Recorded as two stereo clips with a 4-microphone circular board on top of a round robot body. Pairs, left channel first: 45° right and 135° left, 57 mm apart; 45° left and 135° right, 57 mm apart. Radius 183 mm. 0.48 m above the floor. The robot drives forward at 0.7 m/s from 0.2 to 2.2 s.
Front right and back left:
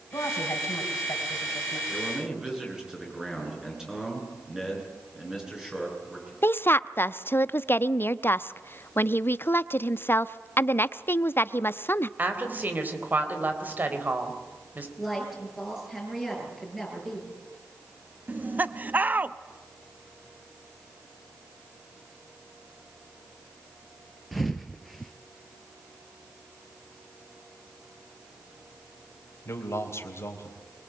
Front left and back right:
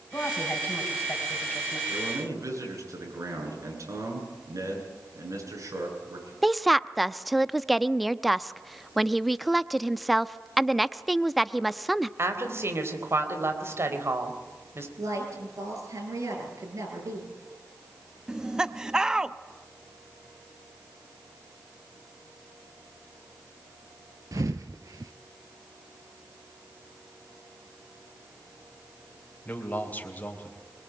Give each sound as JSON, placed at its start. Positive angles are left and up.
{"t": 0.1, "sound": "a woman speaking", "azimuth_deg": -10, "distance_m": 6.0}
{"t": 1.9, "sound": "a man speaking", "azimuth_deg": -145, "distance_m": 10.0}
{"t": 6.4, "sound": "a woman speaking", "azimuth_deg": -45, "distance_m": 0.9}
{"t": 12.2, "sound": "a woman speaking", "azimuth_deg": -170, "distance_m": 4.0}
{"t": 15.0, "sound": "a woman speaking", "azimuth_deg": -140, "distance_m": 9.5}
{"t": 18.3, "sound": "laughter", "azimuth_deg": 155, "distance_m": 0.8}
{"t": 24.3, "sound": "a thud", "azimuth_deg": -135, "distance_m": 0.6}
{"t": 29.4, "sound": "a man speaking", "azimuth_deg": -15, "distance_m": 3.5}